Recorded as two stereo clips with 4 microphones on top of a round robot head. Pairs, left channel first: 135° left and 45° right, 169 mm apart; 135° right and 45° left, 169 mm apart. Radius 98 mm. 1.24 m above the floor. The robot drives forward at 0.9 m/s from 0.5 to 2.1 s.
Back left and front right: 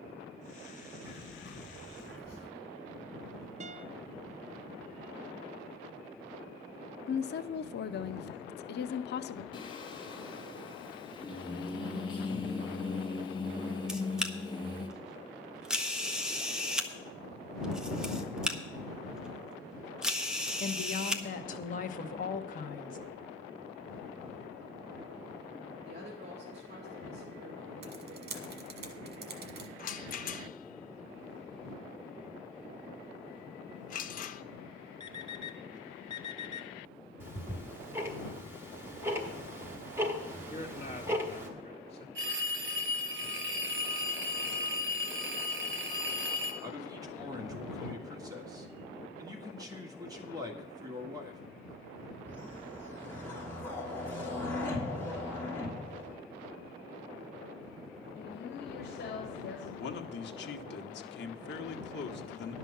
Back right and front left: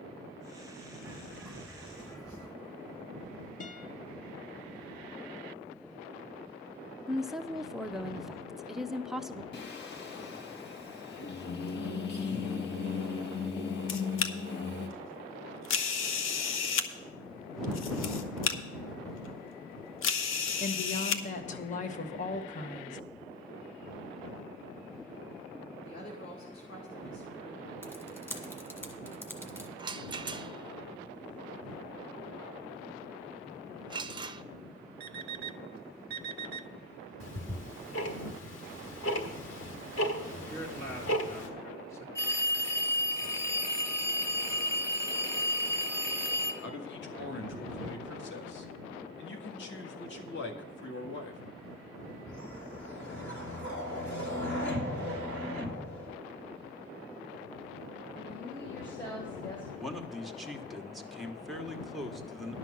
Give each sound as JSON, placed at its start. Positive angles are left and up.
{"t": 1.0, "sound": "a bird", "azimuth_deg": 120, "distance_m": 1.4}
{"t": 3.6, "sound": "a guitar", "azimuth_deg": -95, "distance_m": 0.9}
{"t": 7.1, "sound": "a woman speaking", "azimuth_deg": 135, "distance_m": 0.5}
{"t": 9.5, "sound": "singing", "azimuth_deg": -160, "distance_m": 1.2}
{"t": 13.9, "sound": "a camera shutter", "azimuth_deg": -130, "distance_m": 0.9}
{"t": 20.6, "sound": "a woman speaking", "azimuth_deg": 180, "distance_m": 1.2}
{"t": 25.8, "sound": "a woman speaking", "azimuth_deg": -95, "distance_m": 2.0}
{"t": 27.8, "sound": "typing on a keyboard", "azimuth_deg": -55, "distance_m": 1.3}
{"t": 29.8, "sound": "a rattle", "azimuth_deg": 105, "distance_m": 0.7}
{"t": 35.0, "sound": "an alarm clock", "azimuth_deg": 70, "distance_m": 0.6}
{"t": 37.2, "sound": "ticking", "azimuth_deg": -120, "distance_m": 1.4}
{"t": 40.5, "sound": "a man speaking", "azimuth_deg": -175, "distance_m": 2.5}
{"t": 42.1, "sound": "a phone ringing", "azimuth_deg": -60, "distance_m": 1.2}
{"t": 46.6, "sound": "a man speaking", "azimuth_deg": -115, "distance_m": 1.7}
{"t": 52.2, "sound": "a whoosh", "azimuth_deg": -145, "distance_m": 3.0}
{"t": 58.2, "sound": "a woman speaking", "azimuth_deg": 165, "distance_m": 2.0}
{"t": 59.8, "sound": "a man speaking", "azimuth_deg": 135, "distance_m": 1.2}